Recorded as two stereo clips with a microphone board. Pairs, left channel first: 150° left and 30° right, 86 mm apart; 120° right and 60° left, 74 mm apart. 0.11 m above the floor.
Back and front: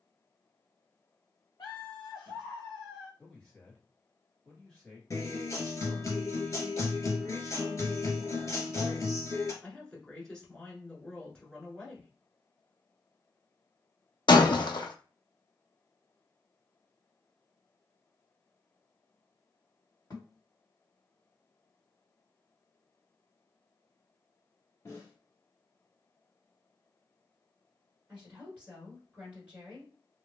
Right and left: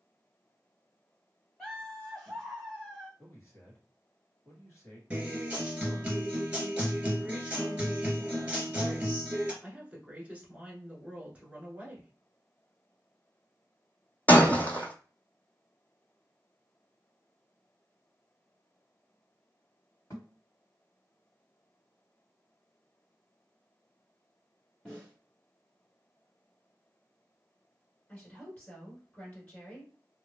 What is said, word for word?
Nobody said. What do you say? I have the greatest mind in the world to run away. I should hope so, grunted Jerry.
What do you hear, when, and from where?
1.6 s laughter: 160° left, 1.6 m
3.2 s a man speaking: 140° right, 1.8 m
5.1 s a guitar: 130° left, 1.3 m
9.6 s a woman speaking: 90° left, 1.1 m
14.3 s breaking glass: 170° left, 0.7 m
20.1 s a thud: 165° right, 1.6 m
24.9 s a snare drum: 160° left, 1.8 m
28.1 s a woman speaking: 95° right, 1.6 m